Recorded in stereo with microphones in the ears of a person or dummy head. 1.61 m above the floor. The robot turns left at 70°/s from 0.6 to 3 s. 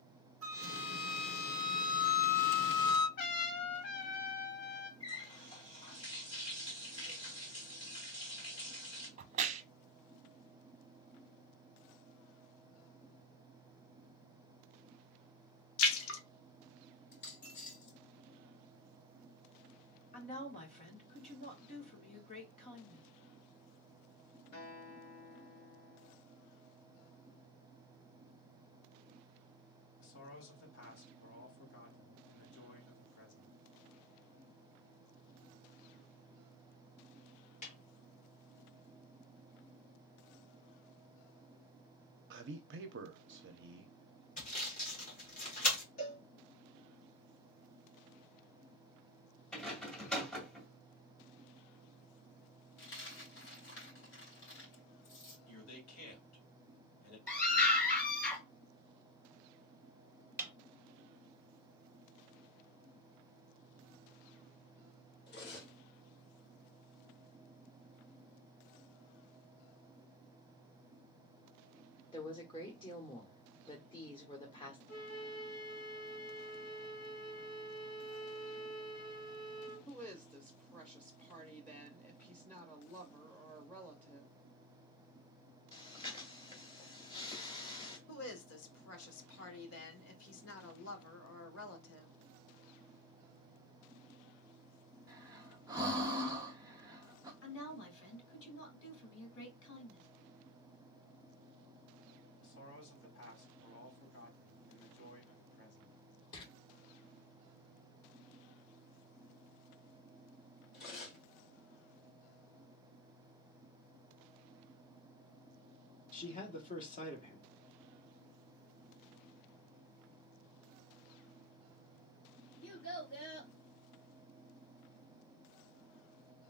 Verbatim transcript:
And now, my friend, could you not do for me a great kindness? The sorrows of the past are all forgotten in the joy of the present. I've eat paper, said he. There was a great deal more, but these were the past. Who is this precious party, then, if he's not a lover or a relative? Who is this precious party, then, if he's not a lover or a relative? And now, my friend, could you not do for me a great kindness? The sorrows of the past are all forgotten in the joy of the present. She had the first sight of him. You go, girl.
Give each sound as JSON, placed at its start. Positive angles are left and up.
{"t": 0.4, "sound": "a flute", "azimuth_deg": -135, "distance_m": 2.5}
{"t": 3.2, "sound": "a trumpet", "side_deg": 60, "distance_m": 1.0}
{"t": 5.0, "sound": "a running tap", "side_deg": 30, "distance_m": 2.0}
{"t": 9.2, "sound": "a crack", "side_deg": -40, "distance_m": 0.6}
{"t": 15.8, "sound": "a splash", "side_deg": 75, "distance_m": 1.0}
{"t": 17.1, "sound": "a dropped coin", "side_deg": 60, "distance_m": 3.0}
{"t": 20.1, "sound": "a woman speaking", "side_deg": 45, "distance_m": 1.9}
{"t": 24.5, "sound": "a guitar", "side_deg": 50, "distance_m": 1.8}
{"t": 30.0, "sound": "a man speaking", "side_deg": 75, "distance_m": 1.8}
{"t": 37.6, "sound": "a snare drum", "side_deg": 45, "distance_m": 1.4}
{"t": 42.3, "sound": "a man speaking", "side_deg": -60, "distance_m": 0.7}
{"t": 44.4, "sound": "sawing", "side_deg": 45, "distance_m": 1.5}
{"t": 46.0, "sound": "a cowbell", "side_deg": 45, "distance_m": 2.5}
{"t": 49.5, "sound": "a rattle", "side_deg": 5, "distance_m": 1.7}
{"t": 52.8, "sound": "a dropped coin", "side_deg": 65, "distance_m": 2.5}
{"t": 55.5, "sound": "a man speaking", "side_deg": 75, "distance_m": 3.0}
{"t": 57.3, "sound": "a scream", "side_deg": 10, "distance_m": 2.0}
{"t": 60.4, "sound": "a snare drum", "side_deg": -15, "distance_m": 0.7}
{"t": 65.3, "sound": "cutlery clinking", "side_deg": 60, "distance_m": 1.6}
{"t": 72.1, "sound": "a woman speaking", "side_deg": 25, "distance_m": 1.0}
{"t": 74.9, "sound": "a flute", "side_deg": 50, "distance_m": 1.9}
{"t": 79.9, "sound": "a woman speaking", "side_deg": 5, "distance_m": 0.8}
{"t": 85.7, "sound": "breathing", "side_deg": 20, "distance_m": 1.8}
{"t": 88.1, "sound": "a woman speaking", "side_deg": 85, "distance_m": 1.6}
{"t": 95.1, "sound": "breathing", "side_deg": -20, "distance_m": 1.0}
{"t": 97.4, "sound": "a woman speaking", "side_deg": 70, "distance_m": 3.0}
{"t": 102.4, "sound": "a man speaking", "side_deg": 70, "distance_m": 3.0}
{"t": 106.3, "sound": "a door slam", "side_deg": 25, "distance_m": 0.9}
{"t": 110.7, "sound": "cutlery clinking", "side_deg": 50, "distance_m": 2.0}
{"t": 116.1, "sound": "a man speaking", "side_deg": 40, "distance_m": 1.2}
{"t": 122.6, "sound": "a child speaking", "side_deg": 60, "distance_m": 1.8}